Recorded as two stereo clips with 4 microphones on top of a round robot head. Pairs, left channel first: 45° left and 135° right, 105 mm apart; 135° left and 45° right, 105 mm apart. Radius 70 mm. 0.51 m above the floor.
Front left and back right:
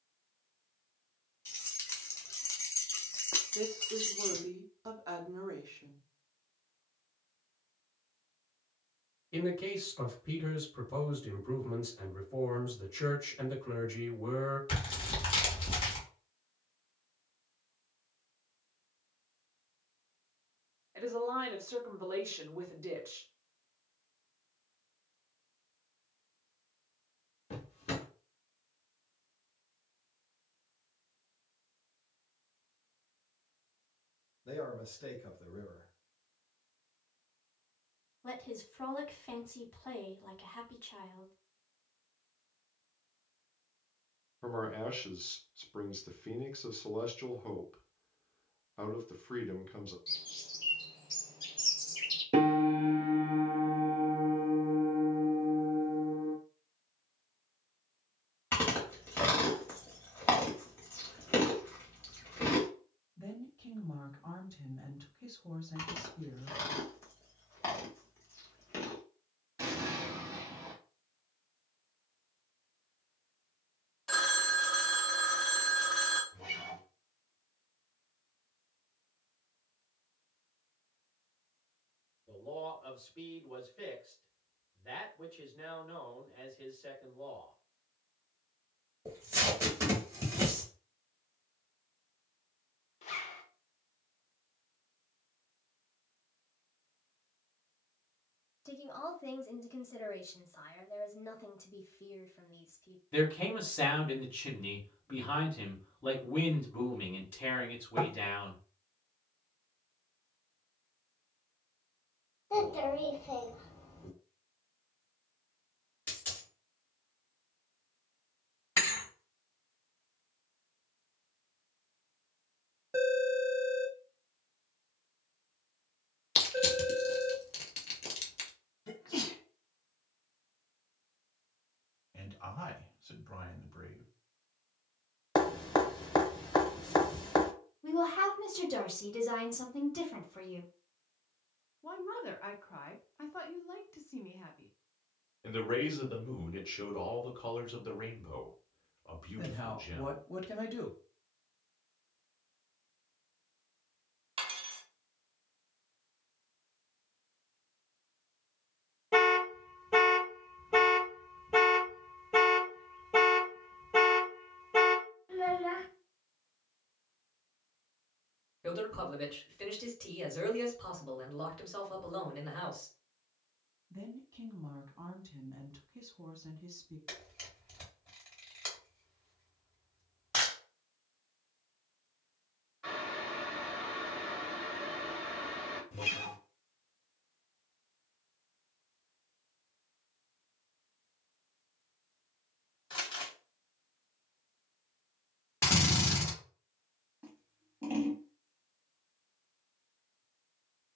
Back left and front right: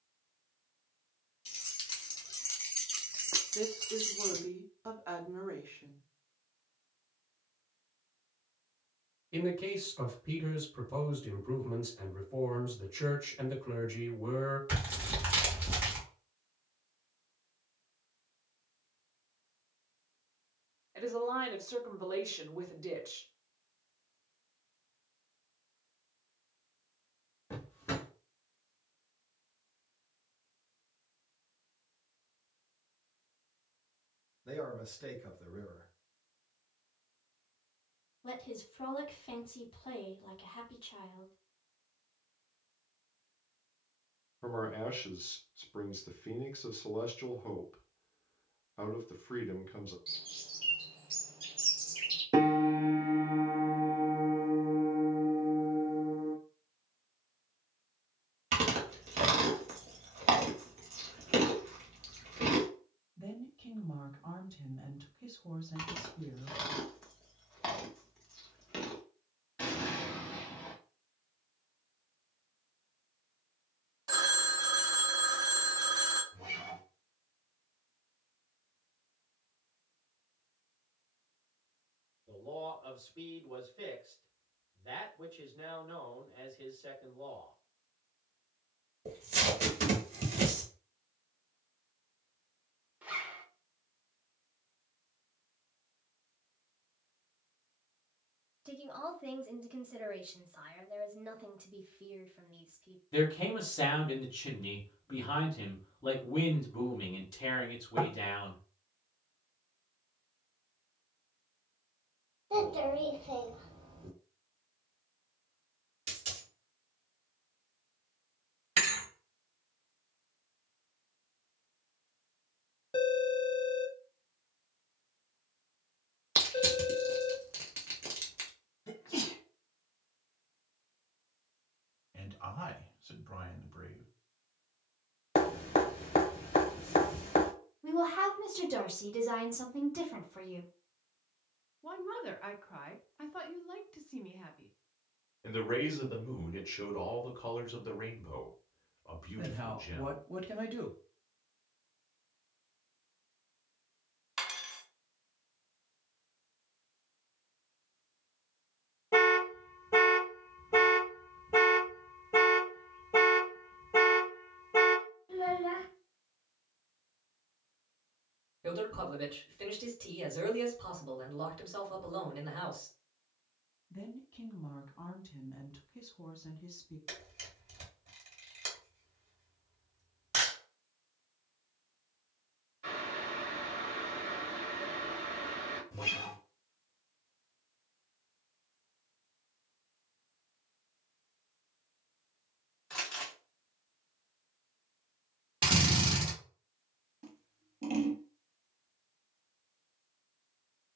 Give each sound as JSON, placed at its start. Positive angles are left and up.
{"t": 1.4, "sound": "keys jangling", "azimuth_deg": 115, "distance_m": 0.9}
{"t": 3.5, "sound": "a woman speaking", "azimuth_deg": -100, "distance_m": 0.8}
{"t": 9.3, "sound": "a man speaking", "azimuth_deg": 0, "distance_m": 1.4}
{"t": 14.7, "sound": "tearing paper", "azimuth_deg": 25, "distance_m": 1.1}
{"t": 20.9, "sound": "a woman speaking", "azimuth_deg": -85, "distance_m": 0.9}
{"t": 27.5, "sound": "a drawer", "azimuth_deg": 65, "distance_m": 0.9}
{"t": 34.5, "sound": "a man speaking", "azimuth_deg": 40, "distance_m": 1.8}
{"t": 38.2, "sound": "a woman speaking", "azimuth_deg": 115, "distance_m": 1.0}
{"t": 44.4, "sound": "a man speaking", "azimuth_deg": 100, "distance_m": 0.7}
{"t": 50.1, "sound": "a bird", "azimuth_deg": -5, "distance_m": 0.9}
{"t": 52.3, "sound": "a piano", "azimuth_deg": -105, "distance_m": 0.6}
{"t": 58.5, "sound": "chewing", "azimuth_deg": -25, "distance_m": 0.8}
{"t": 63.2, "sound": "a woman speaking", "azimuth_deg": -15, "distance_m": 1.6}
{"t": 65.8, "sound": "chewing", "azimuth_deg": 55, "distance_m": 1.2}
{"t": 69.6, "sound": "an explosion", "azimuth_deg": -165, "distance_m": 0.9}
{"t": 74.1, "sound": "a phone ringing", "azimuth_deg": -40, "distance_m": 0.7}
{"t": 76.3, "sound": "a guitar", "azimuth_deg": -45, "distance_m": 1.5}
{"t": 82.3, "sound": "a man speaking", "azimuth_deg": -40, "distance_m": 1.6}
{"t": 89.0, "sound": "tape being pulled", "azimuth_deg": -65, "distance_m": 0.8}
{"t": 93.0, "sound": "a zipper", "azimuth_deg": 30, "distance_m": 0.6}
{"t": 98.7, "sound": "a woman speaking", "azimuth_deg": 15, "distance_m": 0.8}
{"t": 103.1, "sound": "a man speaking", "azimuth_deg": 105, "distance_m": 1.0}
{"t": 108.0, "sound": "knocking", "azimuth_deg": 10, "distance_m": 1.1}
{"t": 112.5, "sound": "a child speaking", "azimuth_deg": -15, "distance_m": 1.1}
{"t": 116.1, "sound": "a dropped coin", "azimuth_deg": -30, "distance_m": 1.0}
{"t": 118.8, "sound": "a thud", "azimuth_deg": -20, "distance_m": 1.1}
{"t": 122.9, "sound": "a phone ringing", "azimuth_deg": 165, "distance_m": 0.6}
{"t": 126.3, "sound": "crushing", "azimuth_deg": 20, "distance_m": 0.8}
{"t": 128.9, "sound": "a sneeze", "azimuth_deg": 85, "distance_m": 1.4}
{"t": 132.1, "sound": "a man speaking", "azimuth_deg": 10, "distance_m": 1.5}
{"t": 135.3, "sound": "dripping", "azimuth_deg": 100, "distance_m": 1.0}
{"t": 137.8, "sound": "a woman speaking", "azimuth_deg": 15, "distance_m": 1.4}
{"t": 141.8, "sound": "a woman speaking", "azimuth_deg": 65, "distance_m": 0.7}
{"t": 145.4, "sound": "a man speaking", "azimuth_deg": 80, "distance_m": 1.1}
{"t": 149.4, "sound": "a man speaking", "azimuth_deg": 10, "distance_m": 0.8}
{"t": 154.4, "sound": "cutlery clinking", "azimuth_deg": -135, "distance_m": 0.6}
{"t": 159.1, "sound": "an alarm", "azimuth_deg": 130, "distance_m": 0.7}
{"t": 165.3, "sound": "a child speaking", "azimuth_deg": 120, "distance_m": 0.8}
{"t": 168.6, "sound": "a man speaking", "azimuth_deg": -40, "distance_m": 1.4}
{"t": 173.9, "sound": "a woman speaking", "azimuth_deg": -170, "distance_m": 0.9}
{"t": 177.1, "sound": "a camera shutter", "azimuth_deg": -35, "distance_m": 1.2}
{"t": 182.8, "sound": "boiling", "azimuth_deg": -40, "distance_m": 1.2}
{"t": 185.9, "sound": "a guitar", "azimuth_deg": 70, "distance_m": 0.6}
{"t": 192.9, "sound": "crumpling", "azimuth_deg": 50, "distance_m": 1.5}
{"t": 195.6, "sound": "a drill", "azimuth_deg": -15, "distance_m": 0.9}
{"t": 197.2, "sound": "scissors", "azimuth_deg": -60, "distance_m": 0.5}